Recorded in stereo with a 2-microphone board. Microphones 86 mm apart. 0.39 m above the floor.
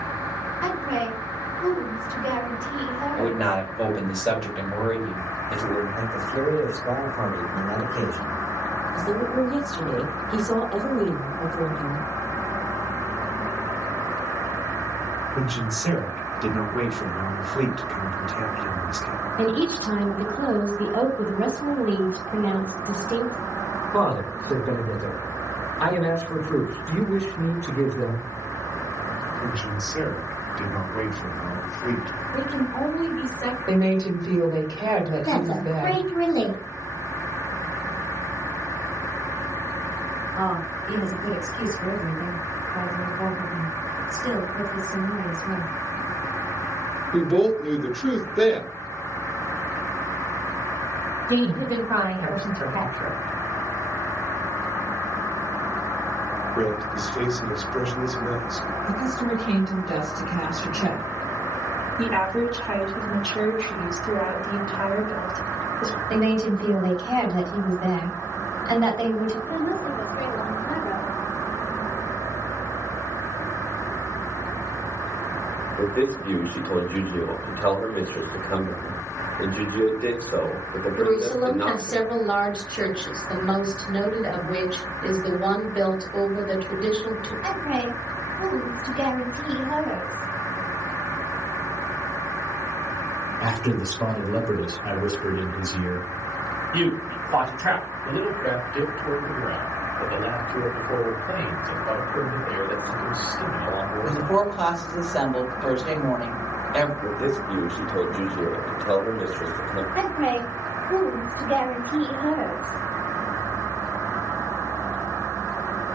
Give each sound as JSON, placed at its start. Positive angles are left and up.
{"t": 0.6, "sound": "a woman speaking", "side_deg": -25, "distance_m": 1.9}
{"t": 3.2, "sound": "a man speaking", "side_deg": 5, "distance_m": 1.1}
{"t": 6.0, "sound": "a man speaking", "side_deg": -35, "distance_m": 1.6}
{"t": 8.9, "sound": "a woman speaking", "side_deg": 0, "distance_m": 1.0}
{"t": 15.3, "sound": "a man speaking", "side_deg": 0, "distance_m": 1.1}
{"t": 19.4, "sound": "a woman speaking", "side_deg": -20, "distance_m": 0.8}
{"t": 23.9, "sound": "a man speaking", "side_deg": 10, "distance_m": 1.7}
{"t": 29.4, "sound": "a man speaking", "side_deg": -10, "distance_m": 1.2}
{"t": 32.3, "sound": "a woman speaking", "side_deg": 20, "distance_m": 1.1}
{"t": 33.7, "sound": "a woman speaking", "side_deg": -50, "distance_m": 1.2}
{"t": 35.2, "sound": "a woman speaking", "side_deg": 35, "distance_m": 1.0}
{"t": 40.4, "sound": "a woman speaking", "side_deg": -40, "distance_m": 1.6}
{"t": 47.1, "sound": "a woman speaking", "side_deg": 0, "distance_m": 0.9}
{"t": 51.3, "sound": "a woman speaking", "side_deg": -40, "distance_m": 1.5}
{"t": 56.5, "sound": "a man speaking", "side_deg": -5, "distance_m": 0.9}
{"t": 58.9, "sound": "a woman speaking", "side_deg": -10, "distance_m": 1.6}
{"t": 62.0, "sound": "a woman speaking", "side_deg": 5, "distance_m": 1.8}
{"t": 66.1, "sound": "a woman speaking", "side_deg": -45, "distance_m": 1.5}
{"t": 69.5, "sound": "a woman speaking", "side_deg": 30, "distance_m": 1.1}
{"t": 75.8, "sound": "a man speaking", "side_deg": 20, "distance_m": 1.1}
{"t": 81.0, "sound": "a woman speaking", "side_deg": 10, "distance_m": 1.3}
{"t": 87.4, "sound": "a woman speaking", "side_deg": -15, "distance_m": 1.2}
{"t": 93.4, "sound": "a man speaking", "side_deg": -35, "distance_m": 1.9}
{"t": 96.7, "sound": "a man speaking", "side_deg": -40, "distance_m": 1.7}
{"t": 98.0, "sound": "a man speaking", "side_deg": 15, "distance_m": 1.7}
{"t": 104.0, "sound": "a woman speaking", "side_deg": 5, "distance_m": 1.3}
{"t": 107.0, "sound": "a man speaking", "side_deg": 5, "distance_m": 2.0}
{"t": 110.0, "sound": "a woman speaking", "side_deg": -15, "distance_m": 1.0}